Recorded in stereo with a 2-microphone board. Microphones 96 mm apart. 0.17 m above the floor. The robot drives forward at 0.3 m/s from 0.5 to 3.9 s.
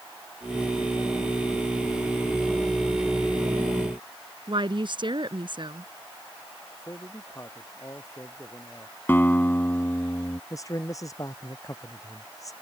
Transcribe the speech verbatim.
Why do you stare at me so? So that we parted all shed of an air. Mister and Missus Barton accompanied him.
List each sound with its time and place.
4.5 s a woman speaking: 55° right (ahead or behind)
6.8 s a man speaking: 30° left (ahead or behind)
9.1 s a guitar: 20° left (ahead or behind)
10.5 s a man speaking: 35° left (ahead or behind)